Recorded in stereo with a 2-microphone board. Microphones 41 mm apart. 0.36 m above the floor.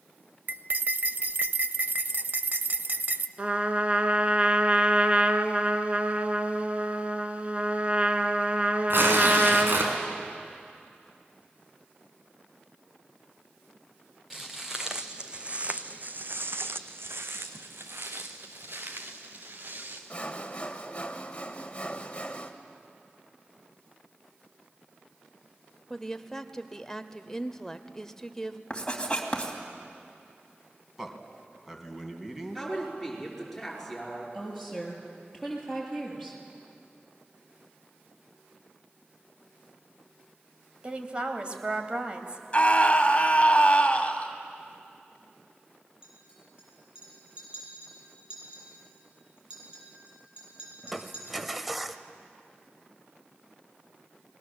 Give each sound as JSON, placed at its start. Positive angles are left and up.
{"t": 0.5, "sound": "cutlery clinking", "side_deg": -55, "distance_m": 0.7}
{"t": 3.4, "sound": "a trumpet", "side_deg": -35, "distance_m": 1.1}
{"t": 8.9, "sound": "tearing paper", "side_deg": -60, "distance_m": 3.5}
{"t": 14.3, "sound": "footsteps", "side_deg": -5, "distance_m": 1.5}
{"t": 20.1, "sound": "sawing", "side_deg": 30, "distance_m": 1.4}
{"t": 25.9, "sound": "a woman speaking", "side_deg": 10, "distance_m": 0.9}
{"t": 28.7, "sound": "writing", "side_deg": 20, "distance_m": 2.5}
{"t": 31.0, "sound": "a man speaking", "side_deg": -5, "distance_m": 3.0}
{"t": 32.5, "sound": "a woman speaking", "side_deg": 0, "distance_m": 5.5}
{"t": 34.3, "sound": "a woman speaking", "side_deg": -5, "distance_m": 6.0}
{"t": 40.8, "sound": "a woman speaking", "side_deg": -30, "distance_m": 2.0}
{"t": 42.5, "sound": "a scream", "side_deg": 35, "distance_m": 2.0}
{"t": 46.0, "sound": "a clink", "side_deg": -25, "distance_m": 7.0}
{"t": 50.8, "sound": "crushing", "side_deg": -5, "distance_m": 0.8}